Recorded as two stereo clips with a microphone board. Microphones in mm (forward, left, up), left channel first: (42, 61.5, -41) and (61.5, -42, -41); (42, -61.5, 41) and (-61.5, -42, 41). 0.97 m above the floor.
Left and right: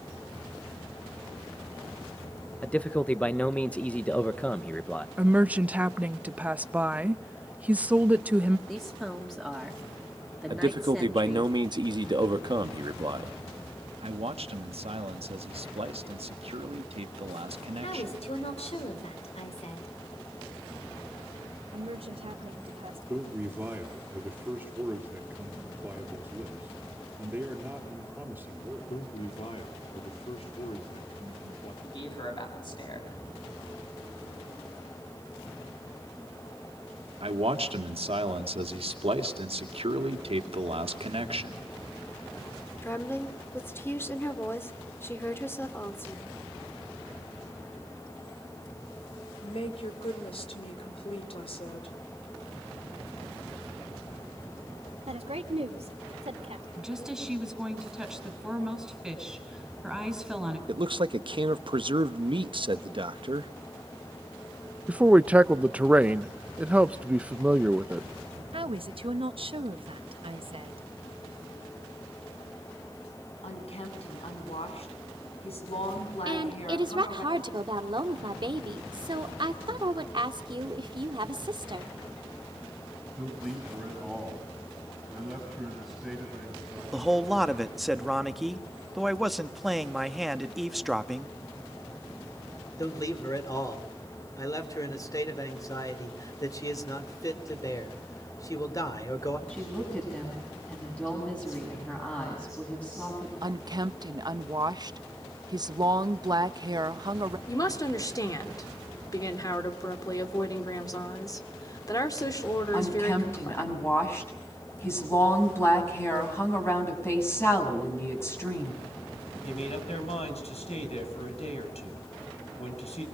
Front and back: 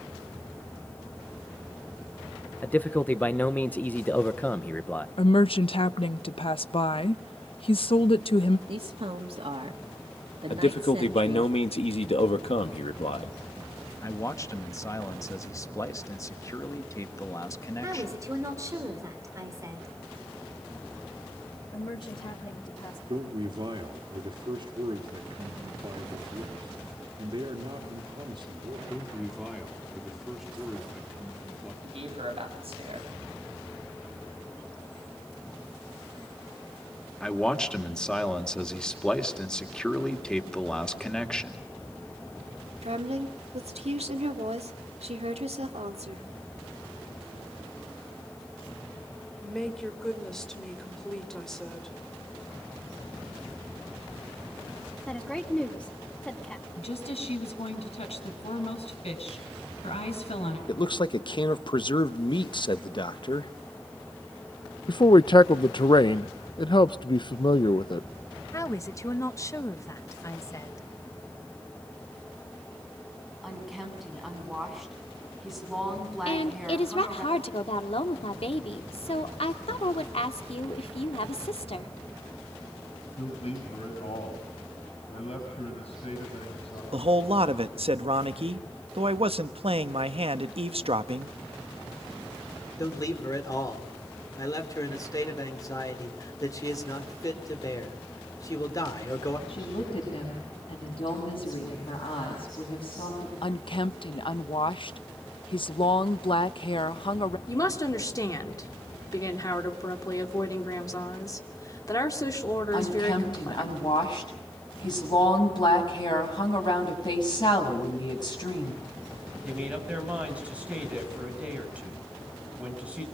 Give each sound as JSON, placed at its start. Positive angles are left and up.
{"t": 2.6, "sound": "a man speaking", "azimuth_deg": 45, "distance_m": 0.9}
{"t": 5.2, "sound": "a woman speaking", "azimuth_deg": -5, "distance_m": 0.9}
{"t": 8.7, "sound": "a woman speaking", "azimuth_deg": -170, "distance_m": 2.0}
{"t": 10.5, "sound": "a man speaking", "azimuth_deg": -35, "distance_m": 1.2}
{"t": 14.0, "sound": "a man speaking", "azimuth_deg": -70, "distance_m": 1.5}
{"t": 17.8, "sound": "a woman speaking", "azimuth_deg": 110, "distance_m": 3.5}
{"t": 21.7, "sound": "a woman speaking", "azimuth_deg": -55, "distance_m": 3.0}
{"t": 23.1, "sound": "a man speaking", "azimuth_deg": -150, "distance_m": 2.0}
{"t": 28.9, "sound": "a man speaking", "azimuth_deg": 85, "distance_m": 3.0}
{"t": 31.8, "sound": "a man speaking", "azimuth_deg": 140, "distance_m": 8.0}
{"t": 37.2, "sound": "a man speaking", "azimuth_deg": -95, "distance_m": 2.5}
{"t": 42.8, "sound": "a woman speaking", "azimuth_deg": 170, "distance_m": 2.0}
{"t": 49.4, "sound": "a woman speaking", "azimuth_deg": 75, "distance_m": 3.5}
{"t": 55.1, "sound": "a woman speaking", "azimuth_deg": -90, "distance_m": 2.5}
{"t": 56.8, "sound": "a woman speaking", "azimuth_deg": 5, "distance_m": 6.5}
{"t": 60.7, "sound": "a man speaking", "azimuth_deg": -50, "distance_m": 1.0}
{"t": 64.9, "sound": "a man speaking", "azimuth_deg": -5, "distance_m": 0.6}
{"t": 68.5, "sound": "a woman speaking", "azimuth_deg": -70, "distance_m": 1.2}
{"t": 73.4, "sound": "a woman speaking", "azimuth_deg": 80, "distance_m": 8.0}
{"t": 76.2, "sound": "a woman speaking", "azimuth_deg": -35, "distance_m": 2.0}
{"t": 83.2, "sound": "a man speaking", "azimuth_deg": 10, "distance_m": 7.0}
{"t": 86.9, "sound": "a man speaking", "azimuth_deg": -170, "distance_m": 1.2}
{"t": 92.8, "sound": "a man speaking", "azimuth_deg": 45, "distance_m": 3.5}
{"t": 99.5, "sound": "a woman speaking", "azimuth_deg": 25, "distance_m": 8.0}
{"t": 103.4, "sound": "a woman speaking", "azimuth_deg": -40, "distance_m": 0.9}
{"t": 107.5, "sound": "a woman speaking", "azimuth_deg": 45, "distance_m": 2.5}
{"t": 112.7, "sound": "a woman speaking", "azimuth_deg": 35, "distance_m": 7.0}
{"t": 119.4, "sound": "a man speaking", "azimuth_deg": 90, "distance_m": 6.5}